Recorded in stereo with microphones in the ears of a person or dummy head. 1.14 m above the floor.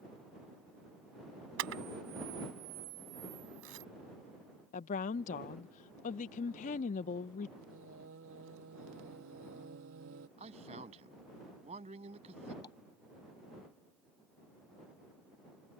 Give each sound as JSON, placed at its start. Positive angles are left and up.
{"t": 1.6, "sound": "a camera shutter", "side_deg": -70}
{"t": 4.7, "sound": "a woman speaking", "side_deg": 50}
{"t": 7.6, "sound": "singing", "side_deg": -65}
{"t": 10.4, "sound": "a man speaking", "side_deg": -30}
{"t": 12.6, "sound": "tapping", "side_deg": 25}